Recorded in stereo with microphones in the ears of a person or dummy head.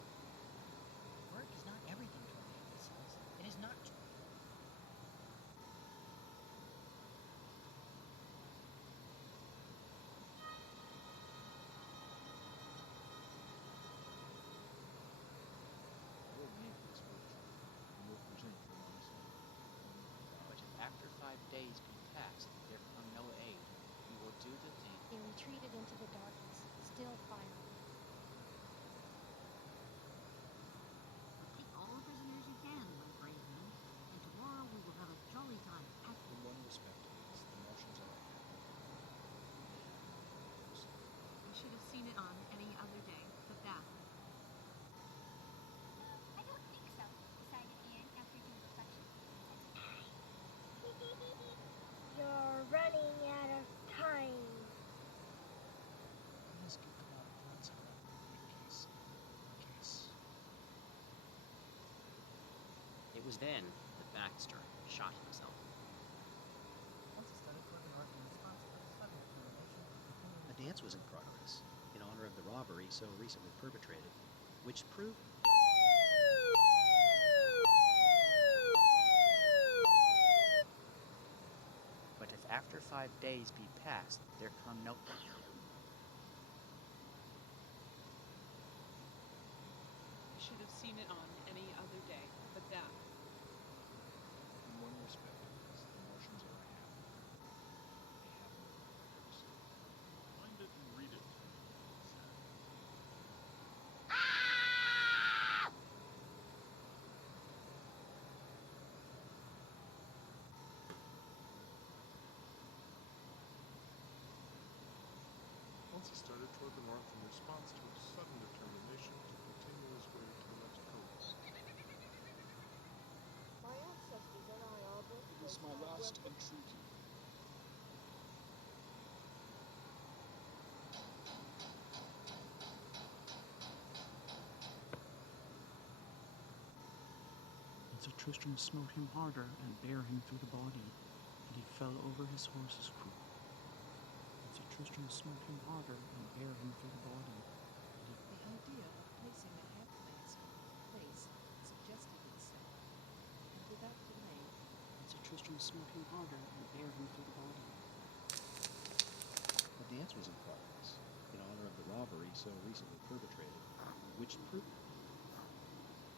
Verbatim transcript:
Work is not everything to a man, he says. It is not true. But if after five days be past, there come no aid, we will do the thing. They retreated into the darkness, still firing. Take all the prisoners you can, my brave men, and tomorrow we will have a jolly time packing. In one respect, the Martians are happy. I should have seen it on any other day, but that. I don't think so, decided Ian after due reflection. You're running out of time. Let's get them out of thoughts about in case. In case. It was then that Baxter shot himself. Once he started working hard in response to the sudden termination. A dance was in progress in honor of the robbery so recently perpetrated, which proved. But if after five days be past, there come no... I should have seen it on any other day, but that... In one respect, the Martians are happy. They have no prayers. Find it and read it. Once he started toward the north in response to a sudden determination to continue his way to the west coast. My ancestors and I are both... This is my last entreaty. And Sir Tristram smote him harder and bare him through the body, and he fell over his horse's croup. Sir Tristram smote him harder and bare him through the body. He... The idea of placing a half-mask in place suggested itself, and without delay, and Sir Tristram smote him harder and bare him through the body. A dance was in progress in honor of the robbery so recently perpetrated, which proved.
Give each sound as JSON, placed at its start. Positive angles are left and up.
{"t": 1.3, "sound": "a man speaking", "side_deg": 40}
{"t": 10.3, "sound": "a violin", "side_deg": -70}
{"t": 16.3, "sound": "a man speaking", "side_deg": 55}
{"t": 20.5, "sound": "a man speaking", "side_deg": 30}
{"t": 25.1, "sound": "a woman speaking", "side_deg": -10}
{"t": 31.4, "sound": "a woman speaking", "side_deg": 80}
{"t": 36.3, "sound": "a man speaking", "side_deg": -45}
{"t": 41.5, "sound": "a woman speaking", "side_deg": 80}
{"t": 46.0, "sound": "a woman speaking", "side_deg": 50}
{"t": 49.8, "sound": "a child speaking", "side_deg": 65}
{"t": 56.5, "sound": "a woman speaking", "side_deg": 60}
{"t": 63.1, "sound": "a man speaking", "side_deg": 70}
{"t": 67.2, "sound": "a man speaking", "side_deg": -80}
{"t": 70.5, "sound": "a man speaking", "side_deg": 0}
{"t": 75.4, "sound": "a fire alarm", "side_deg": 55}
{"t": 82.2, "sound": "a man speaking", "side_deg": -20}
{"t": 85.0, "sound": "a whoosh", "side_deg": -10}
{"t": 90.3, "sound": "a woman speaking", "side_deg": 45}
{"t": 94.7, "sound": "a man speaking", "side_deg": 55}
{"t": 100.4, "sound": "a man speaking", "side_deg": 75}
{"t": 104.1, "sound": "a scream", "side_deg": 5}
{"t": 110.9, "sound": "a snare drum", "side_deg": -60}
{"t": 115.9, "sound": "a man speaking", "side_deg": 80}
{"t": 121.2, "sound": "laughter", "side_deg": 45}
{"t": 123.6, "sound": "a woman speaking", "side_deg": -35}
{"t": 125.3, "sound": "a man speaking", "side_deg": -30}
{"t": 130.9, "sound": "a gunshot", "side_deg": -30}
{"t": 134.9, "sound": "a thud", "side_deg": 15}
{"t": 137.9, "sound": "a woman speaking", "side_deg": 75}
{"t": 144.4, "sound": "a woman speaking", "side_deg": -30}
{"t": 148.3, "sound": "a woman speaking", "side_deg": -60}
{"t": 155.0, "sound": "a woman speaking", "side_deg": 40}
{"t": 158.3, "sound": "frying", "side_deg": -55}
{"t": 159.8, "sound": "a man speaking", "side_deg": 40}
{"t": 163.6, "sound": "footsteps", "side_deg": 55}